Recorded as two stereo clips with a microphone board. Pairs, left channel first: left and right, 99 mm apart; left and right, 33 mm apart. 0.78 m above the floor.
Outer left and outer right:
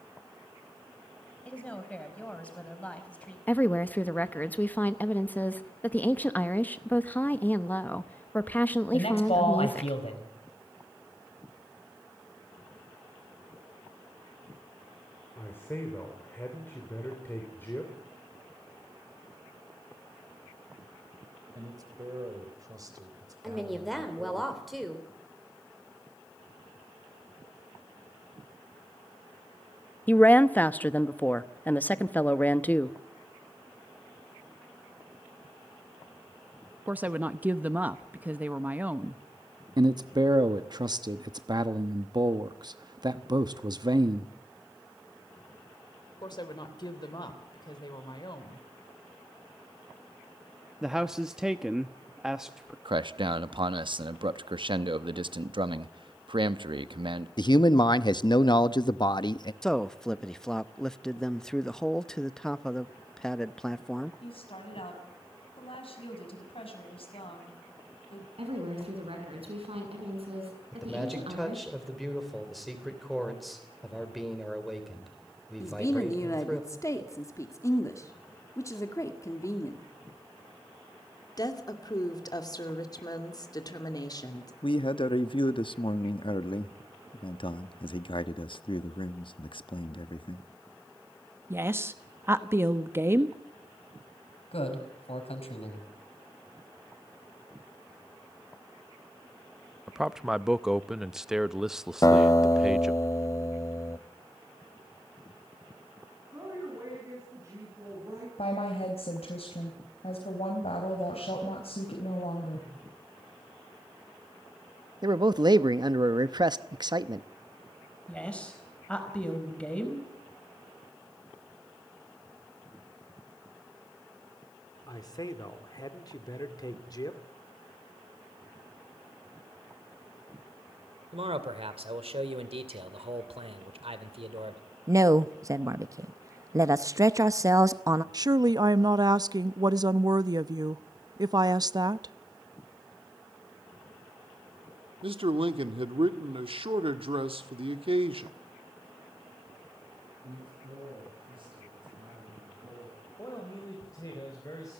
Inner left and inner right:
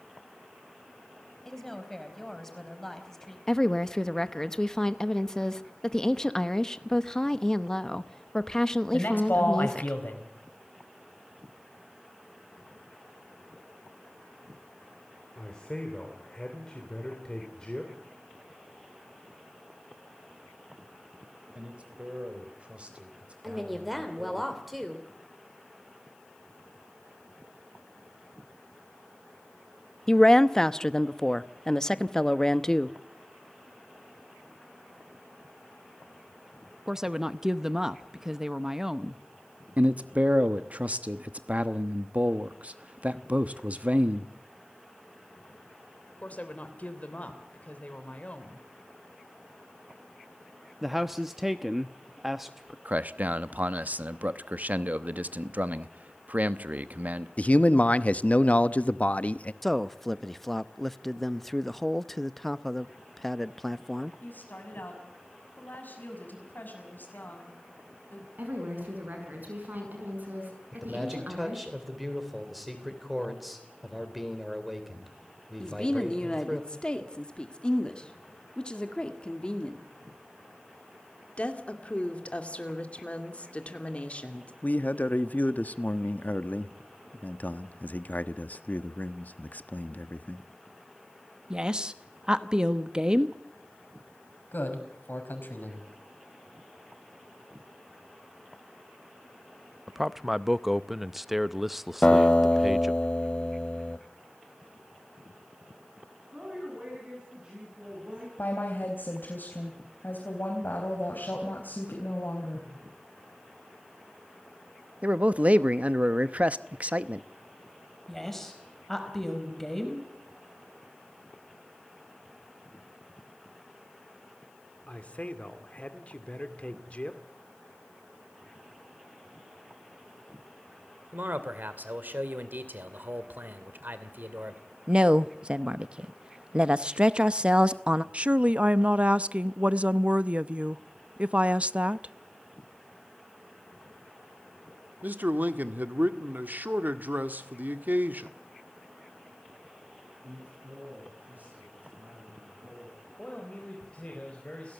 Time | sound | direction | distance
1.4 | a woman speaking | 10° left (ahead or behind) | 4 m
3.5 | a woman speaking | 20° left (ahead or behind) | 1.0 m
8.9 | a man speaking | 80° left | 5.5 m
15.3 | a man speaking | 25° left (ahead or behind) | 3.5 m
21.6 | a man speaking | 40° right (ahead or behind) | 3.5 m
23.4 | a woman speaking | centre (ahead or behind) | 3 m
30.1 | a woman speaking | 20° left (ahead or behind) | 0.8 m
36.9 | a woman speaking | 15° right (ahead or behind) | 0.7 m
39.8 | a man speaking | 45° right (ahead or behind) | 1.0 m
46.2 | a woman speaking | 45° left (ahead or behind) | 3.5 m
50.8 | a man speaking | 5° right (ahead or behind) | 0.8 m
52.9 | a man speaking | 55° right (ahead or behind) | 0.9 m
57.4 | a man speaking | 45° left (ahead or behind) | 0.8 m
59.6 | a man speaking | 5° left (ahead or behind) | 0.7 m
64.2 | a woman speaking | 70° left (ahead or behind) | 7 m
68.4 | a woman speaking | 70° right (ahead or behind) | 7 m
70.7 | a man speaking | centre (ahead or behind) | 4 m
75.6 | a woman speaking | 30° left (ahead or behind) | 2 m
81.4 | a woman speaking | 40° left (ahead or behind) | 2.5 m
84.6 | a man speaking | 60° left (ahead or behind) | 1.1 m
91.5 | a woman speaking | 25° right (ahead or behind) | 1.2 m
94.5 | a man speaking | 80° left | 5 m
99.9 | a man speaking | 5° right (ahead or behind) | 0.5 m
102.0 | a guitar | 35° left (ahead or behind) | 0.6 m
106.3 | a woman speaking | 30° right (ahead or behind) | 8 m
108.4 | a woman speaking | 85° left | 4 m
115.0 | a man speaking | 45° right (ahead or behind) | 0.8 m
118.1 | a woman speaking | 10° left (ahead or behind) | 4.5 m
124.9 | a man speaking | 40° left (ahead or behind) | 2 m
131.1 | a man speaking | 75° right (ahead or behind) | 2 m
134.9 | a woman speaking | 30° right (ahead or behind) | 0.7 m
138.1 | a woman speaking | 40° right (ahead or behind) | 0.5 m
145.0 | a man speaking | 65° right (ahead or behind) | 1.4 m
150.2 | a man speaking | 55° right (ahead or behind) | 8.5 m
153.2 | a man speaking | 35° left (ahead or behind) | 4 m